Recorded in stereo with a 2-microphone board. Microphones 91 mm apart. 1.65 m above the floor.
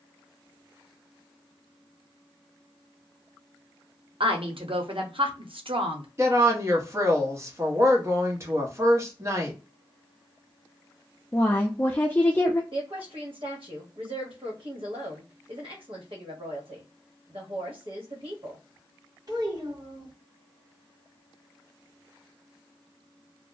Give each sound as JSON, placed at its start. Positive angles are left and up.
{"t": 4.2, "sound": "a woman speaking", "side_deg": -75, "distance_m": 0.8}
{"t": 6.2, "sound": "a woman speaking", "side_deg": -30, "distance_m": 1.0}
{"t": 11.3, "sound": "a woman speaking", "side_deg": 20, "distance_m": 0.5}
{"t": 12.7, "sound": "a woman speaking", "side_deg": -60, "distance_m": 1.1}
{"t": 19.3, "sound": "a child speaking", "side_deg": -45, "distance_m": 1.2}